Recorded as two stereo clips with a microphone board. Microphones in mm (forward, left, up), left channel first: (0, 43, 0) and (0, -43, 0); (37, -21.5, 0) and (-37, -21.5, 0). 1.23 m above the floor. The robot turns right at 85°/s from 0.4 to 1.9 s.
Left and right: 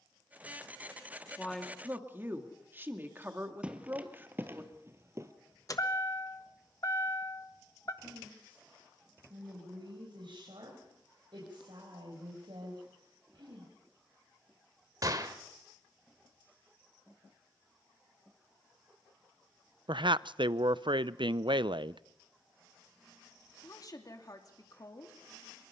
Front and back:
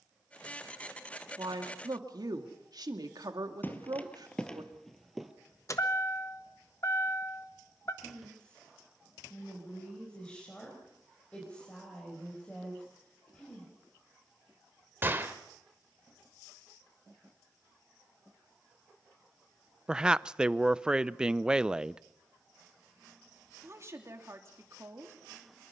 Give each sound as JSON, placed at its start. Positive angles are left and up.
{"t": 1.4, "sound": "a woman speaking", "azimuth_deg": 160, "distance_m": 2.0}
{"t": 3.6, "sound": "footsteps", "azimuth_deg": -30, "distance_m": 1.4}
{"t": 5.7, "sound": "a chime", "azimuth_deg": 45, "distance_m": 1.3}
{"t": 8.0, "sound": "a woman speaking", "azimuth_deg": -75, "distance_m": 5.0}
{"t": 15.0, "sound": "a gunshot", "azimuth_deg": -125, "distance_m": 1.6}
{"t": 19.9, "sound": "a woman speaking", "azimuth_deg": -100, "distance_m": 0.5}
{"t": 23.6, "sound": "a woman speaking", "azimuth_deg": 130, "distance_m": 2.5}